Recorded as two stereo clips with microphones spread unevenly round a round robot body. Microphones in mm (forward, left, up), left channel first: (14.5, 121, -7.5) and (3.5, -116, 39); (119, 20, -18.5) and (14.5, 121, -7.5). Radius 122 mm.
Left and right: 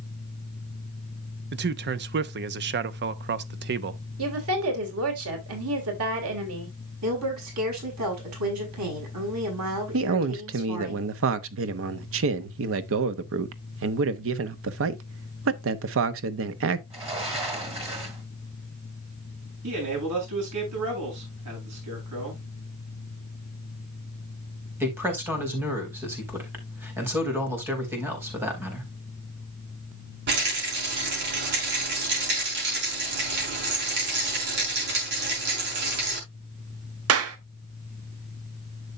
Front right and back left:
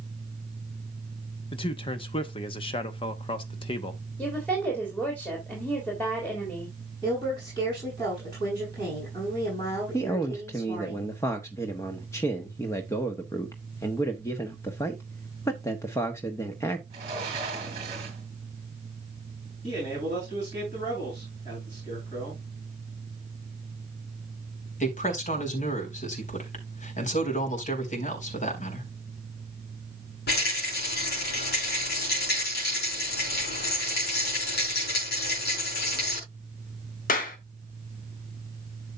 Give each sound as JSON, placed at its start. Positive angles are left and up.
{"t": 1.5, "sound": "a man speaking", "azimuth_deg": -60, "distance_m": 0.7}
{"t": 4.2, "sound": "a woman speaking", "azimuth_deg": -125, "distance_m": 3.0}
{"t": 7.0, "sound": "a woman speaking", "azimuth_deg": -120, "distance_m": 6.5}
{"t": 9.9, "sound": "a man speaking", "azimuth_deg": -110, "distance_m": 0.9}
{"t": 16.9, "sound": "a sliding door", "azimuth_deg": -160, "distance_m": 2.0}
{"t": 19.6, "sound": "a man speaking", "azimuth_deg": -110, "distance_m": 7.5}
{"t": 24.8, "sound": "a woman speaking", "azimuth_deg": -10, "distance_m": 4.0}
{"t": 30.3, "sound": "a rattle", "azimuth_deg": -45, "distance_m": 5.5}
{"t": 37.1, "sound": "a clap", "azimuth_deg": -65, "distance_m": 1.2}